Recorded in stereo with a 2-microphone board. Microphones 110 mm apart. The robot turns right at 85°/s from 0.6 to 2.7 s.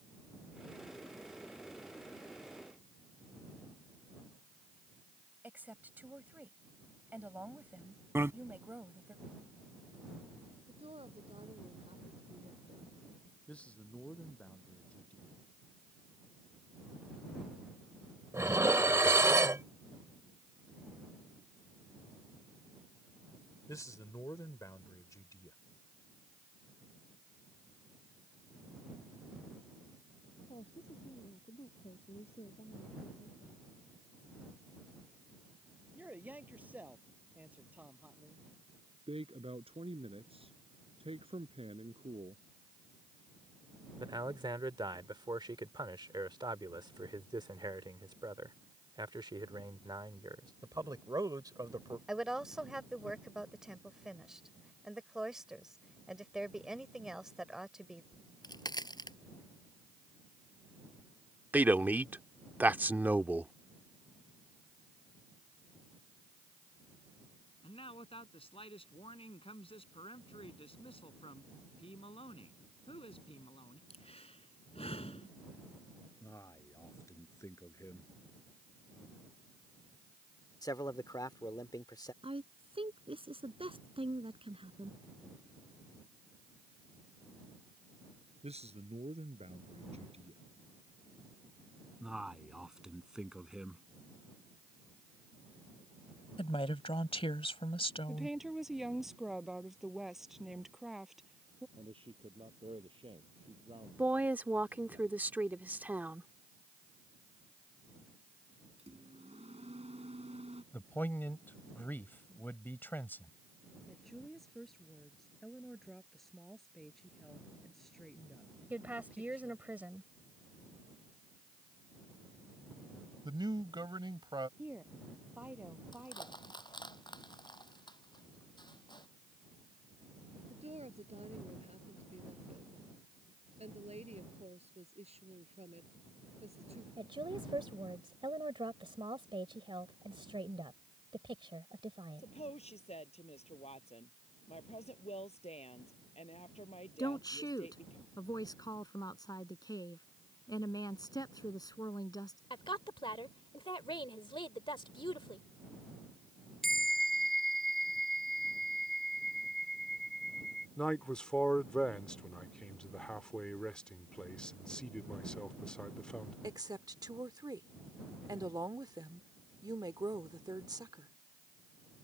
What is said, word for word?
Except two or three, and along with them, you may grow the... The door of the garden room happens to be lifted. This is the northern boundary of Judea. This is the northern boundary of Judea.保持是哪个路口不是设当然。You're a Yank yourself, answered Tom hotly. Bake about twenty minutes. Take from pan and cool. Then Alexandra died before she could punish Aristobulus for his disinheriting his brother, after she had reigned nine years. The public roads of the... Pro- I would also have the work about the temple finished, and the cloisters, and if there be anything else that ought to be... They don't eat. That's noble. And now, without the slightest warning, comes this peremptory dismissal from P. Maloney. Who is P. Maloney? I often think of him. Several of the craft were limping percent. I think this is the best thing that can happen. This is the northern boundary of Judea. I often think of him. It might have drawn tears from a stone. The painter was a young scrub out of the West named Kraft. And as she could not bear the shame, she drowned. Boy is walking through the street of his town. The poignant grief would be transient. At Julia's first words, Eleanor dropped the small spade she held and straightened up. He had passed years in a prison. The new governing pro... Here, Fido, Fido. The door of the dining room happened to be lifted, and the lady, of course, was issuing from it as the two... At Julia's first words, Eleanor dropped the small spade she held and straightened up, the picture of defiance. Suppose, she said to Mister Watson, my present will stands, and after my death... Don't shoot! A voice called from outside the cave, and a man stepped through the swirling dust. I've got the platter, and that rain has laid the dust beautifully. Night was far advanced when I came to the halfway resting place and seated myself beside the fountain. Except two or three, and along with them you may grow the third sucker.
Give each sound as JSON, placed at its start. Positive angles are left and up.
{"t": 5.4, "sound": "a woman speaking", "side_deg": -15}
{"t": 8.2, "sound": "a bicycle bell", "side_deg": -25}
{"t": 10.7, "sound": "a woman speaking", "side_deg": -65}
{"t": 13.5, "sound": "a man speaking", "side_deg": 10}
{"t": 18.3, "sound": "dishes clattering", "side_deg": -25}
{"t": 23.7, "sound": "a man speaking", "side_deg": 30}
{"t": 30.5, "sound": "a woman speaking", "side_deg": 65}
{"t": 36.0, "sound": "a man speaking", "side_deg": -15}
{"t": 39.1, "sound": "a man speaking", "side_deg": -60}
{"t": 44.0, "sound": "a man speaking", "side_deg": -45}
{"t": 50.6, "sound": "a man speaking", "side_deg": -35}
{"t": 52.1, "sound": "a woman speaking", "side_deg": -5}
{"t": 58.1, "sound": "a crack", "side_deg": 40}
{"t": 61.5, "sound": "a man speaking", "side_deg": -15}
{"t": 67.6, "sound": "a man speaking", "side_deg": 60}
{"t": 73.9, "sound": "breathing", "side_deg": 70}
{"t": 76.2, "sound": "a man speaking", "side_deg": 30}
{"t": 80.6, "sound": "a man speaking", "side_deg": 35}
{"t": 82.2, "sound": "a woman speaking", "side_deg": -60}
{"t": 88.4, "sound": "a man speaking", "side_deg": -75}
{"t": 92.0, "sound": "a man speaking", "side_deg": -5}
{"t": 96.4, "sound": "a woman speaking", "side_deg": 60}
{"t": 98.1, "sound": "a woman speaking", "side_deg": -5}
{"t": 101.8, "sound": "a man speaking", "side_deg": -55}
{"t": 104.0, "sound": "a woman speaking", "side_deg": -15}
{"t": 108.8, "sound": "a microwave", "side_deg": -80}
{"t": 110.7, "sound": "a man speaking", "side_deg": 20}
{"t": 113.9, "sound": "a woman speaking", "side_deg": 5}
{"t": 118.7, "sound": "a woman speaking", "side_deg": -15}
{"t": 123.2, "sound": "a man speaking", "side_deg": -45}
{"t": 124.6, "sound": "a woman speaking", "side_deg": -15}
{"t": 125.9, "sound": "crushing", "side_deg": 45}
{"t": 130.5, "sound": "a woman speaking", "side_deg": -80}
{"t": 137.0, "sound": "a woman speaking", "side_deg": -50}
{"t": 142.2, "sound": "a woman speaking", "side_deg": 75}
{"t": 147.0, "sound": "a woman speaking", "side_deg": 35}
{"t": 152.5, "sound": "a woman speaking", "side_deg": 50}
{"t": 156.6, "sound": "a bell", "side_deg": 5}
{"t": 160.8, "sound": "a man speaking", "side_deg": 10}
{"t": 166.4, "sound": "a woman speaking", "side_deg": -35}